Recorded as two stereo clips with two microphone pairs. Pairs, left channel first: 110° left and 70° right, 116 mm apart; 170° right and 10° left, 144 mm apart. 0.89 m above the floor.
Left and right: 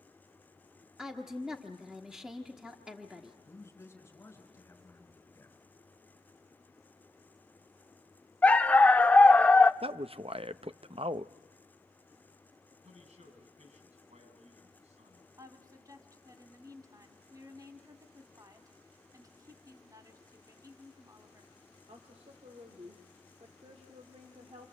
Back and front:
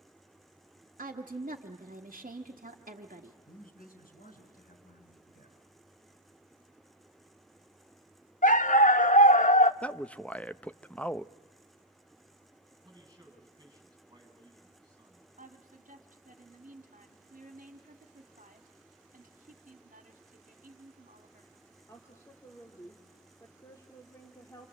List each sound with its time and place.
1.0 s a woman speaking: 15° left, 1.4 m
3.5 s a man speaking: straight behind, 4 m
8.4 s a dog barking: 170° right, 0.8 m
9.8 s a man speaking: 90° right, 0.6 m
12.8 s a man speaking: 55° right, 7.5 m
15.4 s a woman speaking: 10° right, 2 m
21.9 s a woman speaking: 100° right, 2.5 m